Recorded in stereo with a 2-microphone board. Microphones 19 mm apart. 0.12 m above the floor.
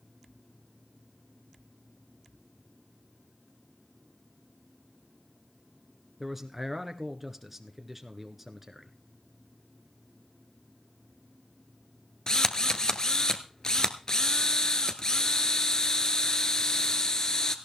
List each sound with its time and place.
6.2 s a man speaking: 10° right (ahead or behind), 1.6 m
12.3 s a drill: 40° left (ahead or behind), 1.1 m